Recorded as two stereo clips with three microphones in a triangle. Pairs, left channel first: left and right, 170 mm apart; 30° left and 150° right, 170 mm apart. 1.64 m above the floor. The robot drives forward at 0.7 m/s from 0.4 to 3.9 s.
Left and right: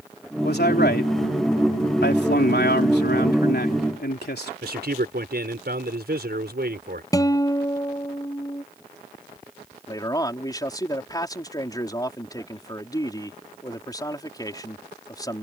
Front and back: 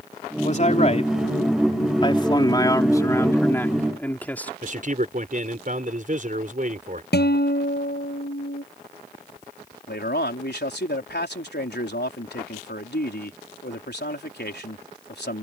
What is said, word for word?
Was I right? I flung my arms around her neck and kissed her. Mister Kubrick went in and found that his visitor was waiting for him. Later on, we shall see that a passing stranger is often taken for a deity or the personification of some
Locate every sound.
0.4 s a man speaking: 75° left; by 4.5 s 110° left
4.6 s a man speaking: 110° right
7.1 s a guitar: 20° left
9.9 s a man speaking: 25° left